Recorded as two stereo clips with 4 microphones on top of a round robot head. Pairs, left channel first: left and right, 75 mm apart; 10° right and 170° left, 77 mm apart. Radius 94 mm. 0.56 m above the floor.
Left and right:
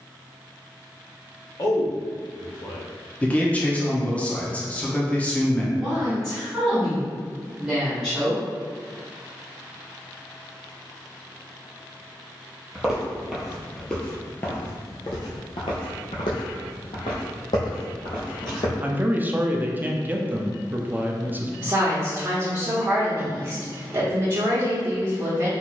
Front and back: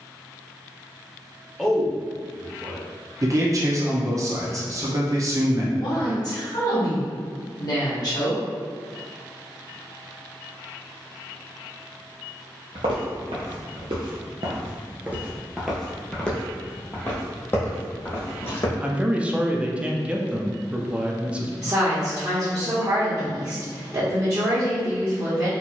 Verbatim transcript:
Oh, what? They gave chase on both sides, so that they soon met. Why, tell me. Dan choke? I'm very sorry they can't get them, replied Missus Besides, times are so hard in the East that the majority of the youth will eventually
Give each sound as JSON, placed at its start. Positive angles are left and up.
{"t": 1.6, "sound": "a man speaking", "azimuth_deg": 80, "distance_m": 1.0}
{"t": 3.2, "sound": "a man speaking", "azimuth_deg": 155, "distance_m": 1.0}
{"t": 5.8, "sound": "a woman speaking", "azimuth_deg": 0, "distance_m": 1.6}
{"t": 12.8, "sound": "footsteps", "azimuth_deg": -170, "distance_m": 1.2}
{"t": 18.8, "sound": "a man speaking", "azimuth_deg": -130, "distance_m": 0.6}
{"t": 21.6, "sound": "a woman speaking", "azimuth_deg": -140, "distance_m": 1.4}